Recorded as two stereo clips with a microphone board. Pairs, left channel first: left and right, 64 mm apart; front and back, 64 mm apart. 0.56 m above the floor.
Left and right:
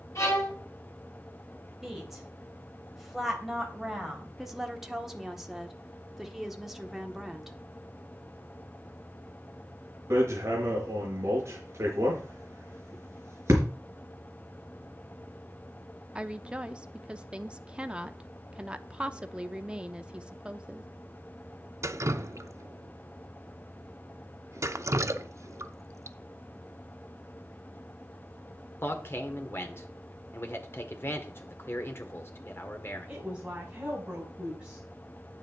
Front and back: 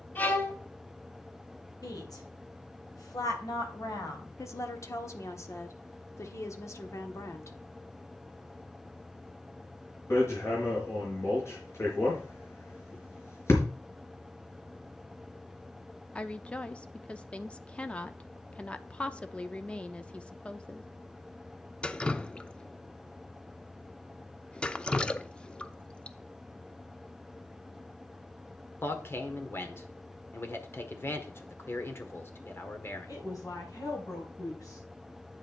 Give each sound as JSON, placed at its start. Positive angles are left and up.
{"t": 0.1, "sound": "a violin", "azimuth_deg": 55, "distance_m": 3.5}
{"t": 1.8, "sound": "a woman speaking", "azimuth_deg": -5, "distance_m": 3.0}
{"t": 4.4, "sound": "a woman speaking", "azimuth_deg": -5, "distance_m": 1.3}
{"t": 10.1, "sound": "hammering", "azimuth_deg": -45, "distance_m": 4.0}
{"t": 16.1, "sound": "a woman speaking", "azimuth_deg": -40, "distance_m": 0.6}
{"t": 21.8, "sound": "dripping", "azimuth_deg": -70, "distance_m": 0.5}
{"t": 28.8, "sound": "a man speaking", "azimuth_deg": 45, "distance_m": 1.6}
{"t": 33.1, "sound": "a woman speaking", "azimuth_deg": -20, "distance_m": 4.5}